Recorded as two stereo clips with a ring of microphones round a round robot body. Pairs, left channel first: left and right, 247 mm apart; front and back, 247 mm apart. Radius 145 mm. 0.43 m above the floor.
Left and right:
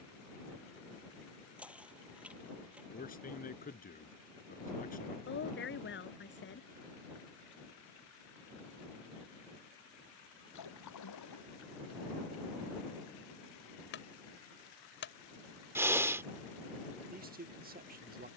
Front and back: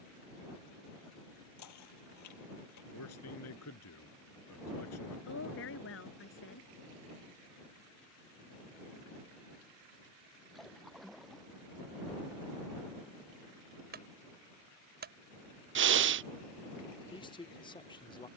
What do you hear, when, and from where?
1.6 s knocking: 5° right
2.9 s a man speaking: 35° left
5.3 s a woman speaking: 45° left
10.5 s a splash: 90° left
13.9 s a clunk: 130° left
15.8 s breathing: 170° right
17.1 s a man speaking: 60° right